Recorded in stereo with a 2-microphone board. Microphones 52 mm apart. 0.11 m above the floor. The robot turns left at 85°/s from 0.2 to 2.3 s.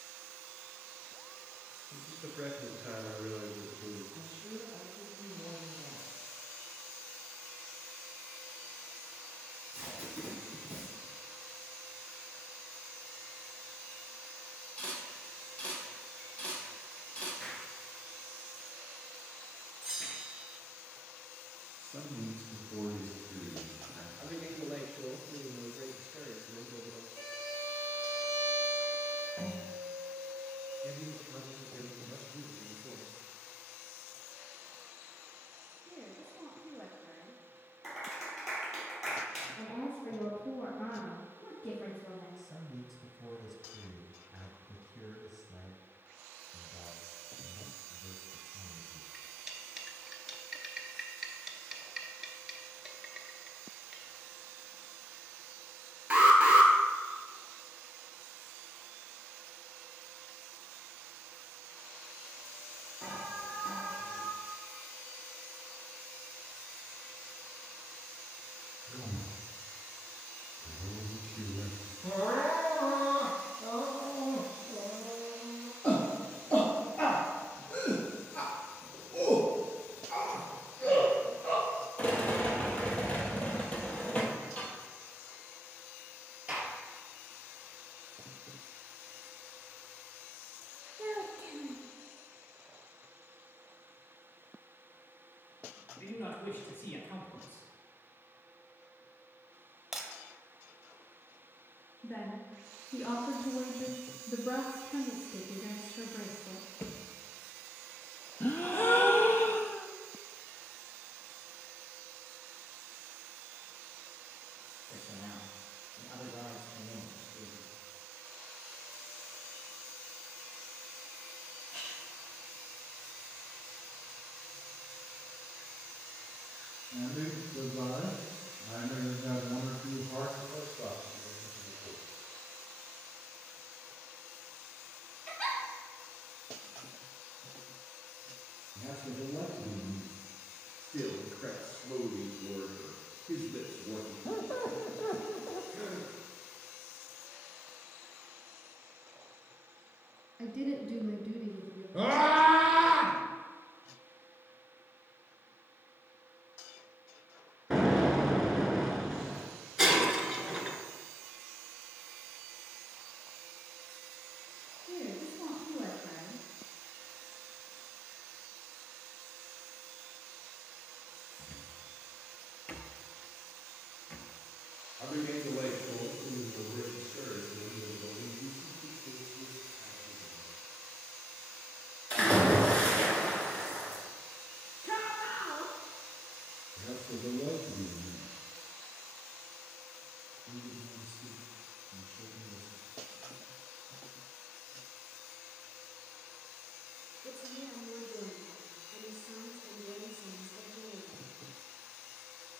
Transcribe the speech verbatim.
It's just a fraction of the time I realized it was moving. I'm sure I could do more than that. Some weeks before these three. I think it's like cool. You know, great discouragement. Every money everything must do to the force. Here, just want to let her. And as for your poor mama, what difference will that make? Some weeks before this period, after the cure is slight, and God must verse the eternity. We do not wish to see a countenance. Then he offered to wager the brass candlestick against her bracelet. For now, the other gods remain excluded. Andy, goodbye. I know you've got one or two hearts of our stuff. After the lightning, still crept slowly toward her, his lips working. I didn't do my duty with you. Ah! Here, this won't do it, friend. I began to lay cold into the rich skirt and into the building. You see, this was come out! That's what the love to be. We didn't want to speak. I'm sure you listen. It's me and your doing, and the sons and grandsons of the Lord.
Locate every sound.
1.9 s a man speaking: 110° right, 1.3 m; by 4.0 s 140° right, 1.3 m
4.1 s a woman speaking: 55° left (ahead or behind), 2.5 m
9.7 s tape being pulled: 30° right (ahead or behind), 2.5 m
14.8 s a camera shutter: 20° left (ahead or behind), 2.5 m
17.4 s an explosion: 10° left (ahead or behind), 1.1 m
19.8 s a bell: 10° right (ahead or behind), 0.6 m
21.8 s a man speaking: 30° left (ahead or behind), 1.9 m
24.2 s a man speaking: 5° left (ahead or behind), 1.7 m
27.2 s a violin: 80° left, 2.0 m
29.4 s a guitar: 15° right (ahead or behind), 2.5 m
30.8 s a man speaking: 15° left (ahead or behind), 1.5 m
35.9 s a woman speaking: 35° left (ahead or behind), 1.9 m
37.8 s a clap: centre (ahead or behind), 2.5 m
39.6 s a woman speaking: 25° left (ahead or behind), 1.8 m
42.4 s a man speaking: centre (ahead or behind), 1.5 m
49.1 s cutlery clinking: 10° right (ahead or behind), 0.8 m
56.1 s an alarm: 25° right (ahead or behind), 1.1 m
63.0 s an alarm: 10° right (ahead or behind), 1.3 m
68.9 s a man speaking: centre (ahead or behind), 1.2 m
72.0 s crying: 70° left (ahead or behind), 2.5 m
75.8 s a shout: 25° left (ahead or behind), 1.5 m
82.0 s a rattle: 30° left (ahead or behind), 1.5 m
86.5 s a gunshot: 25° right (ahead or behind), 1.6 m
91.0 s a child speaking: 25° right (ahead or behind), 1.0 m
96.0 s a man speaking: 45° left (ahead or behind), 2.0 m
99.9 s breaking glass: 5° right (ahead or behind), 1.1 m
102.0 s a woman speaking: 30° left (ahead or behind), 1.3 m
106.8 s a thud: 55° left (ahead or behind), 0.7 m
108.4 s a gasp: 45° left (ahead or behind), 0.6 m
114.9 s a man speaking: 60° left (ahead or behind), 2 m
121.7 s a splash: 10° left (ahead or behind), 2.5 m
126.9 s a man speaking: 50° left (ahead or behind), 2 m
130.4 s a man speaking: 45° left (ahead or behind), 1.6 m
135.3 s a giggle: 15° left (ahead or behind), 1.8 m
138.8 s a man speaking: 45° left (ahead or behind), 2 m
140.8 s a man speaking: 25° left (ahead or behind), 1.4 m
144.2 s a squeak: 60° left (ahead or behind), 0.9 m
145.7 s a gasp: 5° right (ahead or behind), 1.8 m
150.4 s a woman speaking: 20° right (ahead or behind), 1.3 m
151.9 s a scream: 15° right (ahead or behind), 1.1 m
157.7 s an explosion: 5° right (ahead or behind), 1.1 m
159.8 s breaking glass: 10° right (ahead or behind), 0.7 m
164.9 s a woman speaking: 45° left (ahead or behind), 2.0 m
171.4 s a cupboard door: 30° left (ahead or behind), 0.6 m
175.0 s a man speaking: 45° left (ahead or behind), 2.5 m
178.4 s a man speaking: 55° left (ahead or behind), 2.5 m
182.1 s a splash: 20° left (ahead or behind), 1.7 m
184.8 s a shout: 40° left (ahead or behind), 1.3 m
186.8 s a man speaking: 10° left (ahead or behind), 1.3 m
190.5 s a man speaking: 60° left (ahead or behind), 3 m
197.2 s a woman speaking: 10° left (ahead or behind), 1.3 m